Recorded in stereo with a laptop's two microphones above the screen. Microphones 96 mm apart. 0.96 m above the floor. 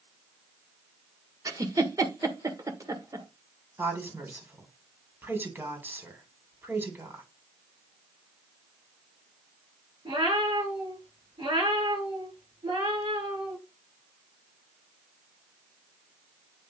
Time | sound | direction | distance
1.4 | a giggle | 35° right (ahead or behind) | 1.4 m
3.8 | a woman speaking | 20° right (ahead or behind) | 3.5 m
10.1 | a cat meowing | 55° right (ahead or behind) | 6.5 m